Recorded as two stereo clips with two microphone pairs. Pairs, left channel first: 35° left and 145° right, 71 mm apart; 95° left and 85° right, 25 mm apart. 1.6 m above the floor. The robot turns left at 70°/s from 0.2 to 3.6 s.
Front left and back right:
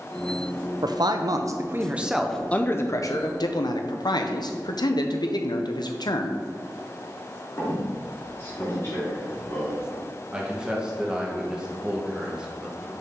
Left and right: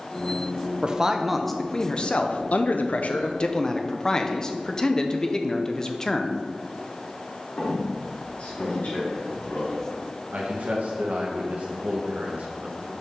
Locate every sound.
0.8 s a man speaking: 135° right, 0.7 m; by 6.4 s 30° left, 0.7 m
7.6 s a squeak: 85° left, 3 m
10.3 s a man speaking: 70° right, 1.5 m